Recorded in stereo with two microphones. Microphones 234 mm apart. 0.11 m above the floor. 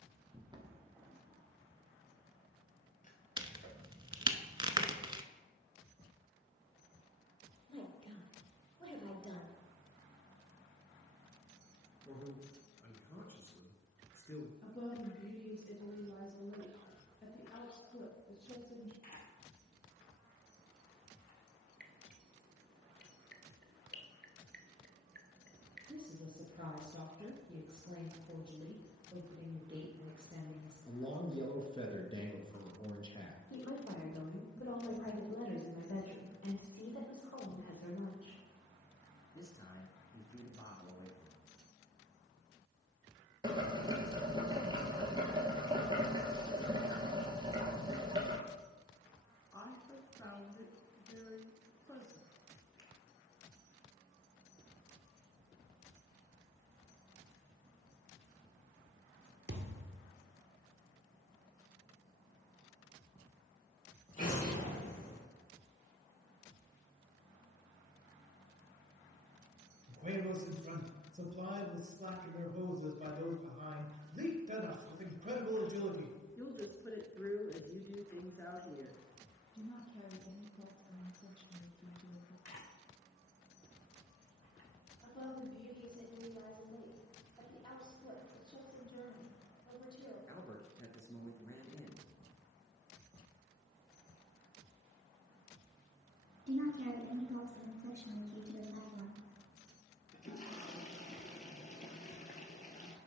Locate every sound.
0.3 s footsteps: 25° right (ahead or behind), 1.7 m; by 4.2 s 50° left (ahead or behind), 2.5 m
3.4 s a crack: 20° right (ahead or behind), 0.5 m
7.7 s a woman speaking: 20° left (ahead or behind), 1.6 m
12.1 s a man speaking: 10° left (ahead or behind), 1.6 m
14.6 s a woman speaking: 45° left (ahead or behind), 2.5 m
19.0 s a camera shutter: 40° left (ahead or behind), 2.5 m
21.8 s dripping: 45° right (ahead or behind), 0.7 m
25.9 s a woman speaking: 20° right (ahead or behind), 1.7 m
30.9 s a man speaking: 20° left (ahead or behind), 1.3 m
33.5 s a woman speaking: 75° left (ahead or behind), 3.5 m
39.3 s a man speaking: 15° left (ahead or behind), 1.1 m
43.4 s boiling: 20° right (ahead or behind), 1.1 m
49.5 s a woman speaking: 15° left (ahead or behind), 1.2 m
52.8 s a finger snap: 15° left (ahead or behind), 1.2 m
59.5 s a thud: 55° right (ahead or behind), 1.0 m
64.2 s an explosion: 35° left (ahead or behind), 3 m
69.9 s a man speaking: 35° right (ahead or behind), 1.5 m
76.4 s a woman speaking: 10° left (ahead or behind), 1.1 m
79.5 s a woman speaking: 20° left (ahead or behind), 1.3 m
82.5 s a camera shutter: 65° right (ahead or behind), 2.5 m
85.0 s a woman speaking: 20° left (ahead or behind), 3.5 m
90.3 s a man speaking: 15° left (ahead or behind), 1.3 m
96.5 s a woman speaking: 35° right (ahead or behind), 1.4 m
100.1 s a toilet flushing: 35° left (ahead or behind), 0.9 m